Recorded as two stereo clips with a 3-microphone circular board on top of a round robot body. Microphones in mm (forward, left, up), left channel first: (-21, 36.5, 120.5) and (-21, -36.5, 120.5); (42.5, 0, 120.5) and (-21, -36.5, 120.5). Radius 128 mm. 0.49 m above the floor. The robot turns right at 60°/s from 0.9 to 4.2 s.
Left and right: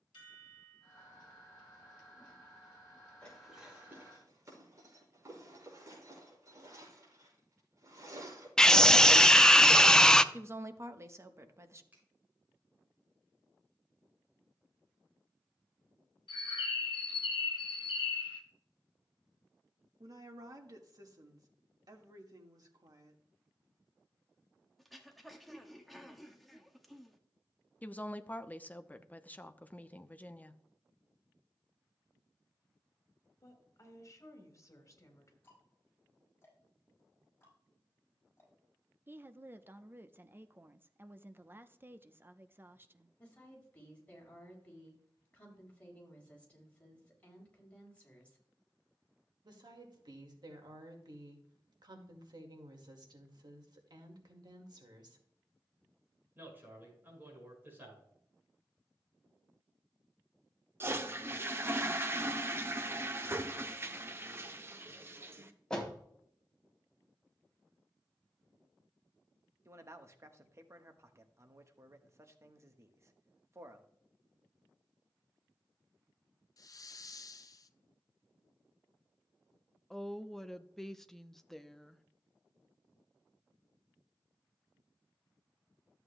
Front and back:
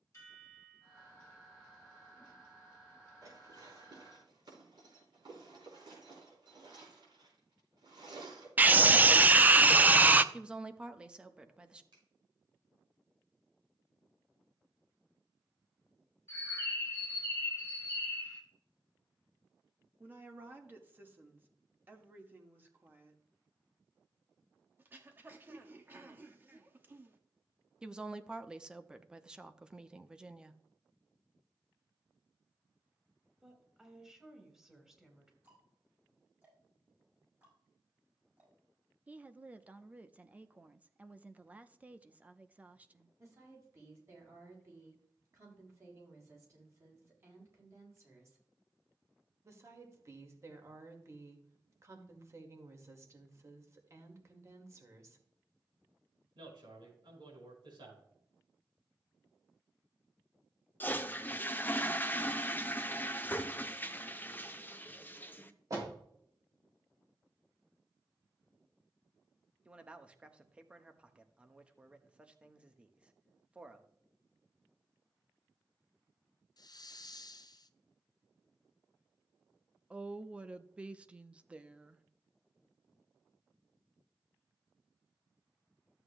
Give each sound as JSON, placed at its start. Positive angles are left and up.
{"t": 0.1, "sound": "a chime", "azimuth_deg": 75, "distance_m": 3.0}
{"t": 3.2, "sound": "dishes clattering", "azimuth_deg": 165, "distance_m": 5.5}
{"t": 8.6, "sound": "a scream", "azimuth_deg": 165, "distance_m": 0.7}
{"t": 10.3, "sound": "a woman speaking", "azimuth_deg": -80, "distance_m": 1.1}
{"t": 11.9, "sound": "a finger snap", "azimuth_deg": -160, "distance_m": 6.0}
{"t": 16.3, "sound": "a bird", "azimuth_deg": 90, "distance_m": 0.8}
{"t": 20.0, "sound": "a woman speaking", "azimuth_deg": -90, "distance_m": 1.5}
{"t": 24.8, "sound": "throat clearing", "azimuth_deg": 180, "distance_m": 1.3}
{"t": 27.8, "sound": "a woman speaking", "azimuth_deg": 140, "distance_m": 0.8}
{"t": 33.4, "sound": "a woman speaking", "azimuth_deg": 130, "distance_m": 3.0}
{"t": 35.4, "sound": "ticking", "azimuth_deg": 150, "distance_m": 5.5}
{"t": 39.1, "sound": "a woman speaking", "azimuth_deg": -100, "distance_m": 0.8}
{"t": 43.2, "sound": "a woman speaking", "azimuth_deg": 160, "distance_m": 5.0}
{"t": 49.5, "sound": "a woman speaking", "azimuth_deg": -100, "distance_m": 1.9}
{"t": 56.4, "sound": "a man speaking", "azimuth_deg": -150, "distance_m": 5.0}
{"t": 60.8, "sound": "a toilet flushing", "azimuth_deg": -35, "distance_m": 0.7}
{"t": 65.7, "sound": "a door slam", "azimuth_deg": 170, "distance_m": 3.0}
{"t": 69.7, "sound": "a man speaking", "azimuth_deg": -80, "distance_m": 1.2}
{"t": 76.6, "sound": "a hiss", "azimuth_deg": 55, "distance_m": 0.6}
{"t": 79.9, "sound": "a woman speaking", "azimuth_deg": 170, "distance_m": 0.7}